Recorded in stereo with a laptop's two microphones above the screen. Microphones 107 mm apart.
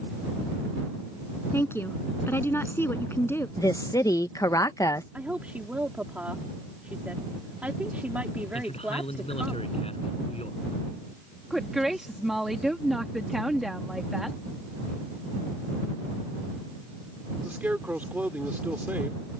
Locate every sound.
1.5 s a woman speaking: 20° left (ahead or behind)
3.6 s a woman speaking: 35° left (ahead or behind)
5.1 s a woman speaking: 15° right (ahead or behind)
8.5 s a man speaking: 80° left
11.5 s a woman speaking: centre (ahead or behind)
17.4 s a man speaking: 15° right (ahead or behind)